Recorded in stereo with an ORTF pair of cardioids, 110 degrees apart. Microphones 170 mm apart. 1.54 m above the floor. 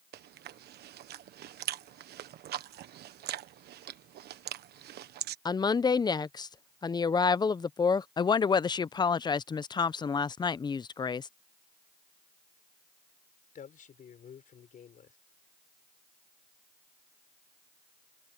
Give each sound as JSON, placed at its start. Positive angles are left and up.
{"t": 0.1, "sound": "chewing", "azimuth_deg": -65}
{"t": 5.5, "sound": "a woman speaking", "azimuth_deg": 20}
{"t": 8.2, "sound": "a woman speaking", "azimuth_deg": 25}
{"t": 13.6, "sound": "a man speaking", "azimuth_deg": 45}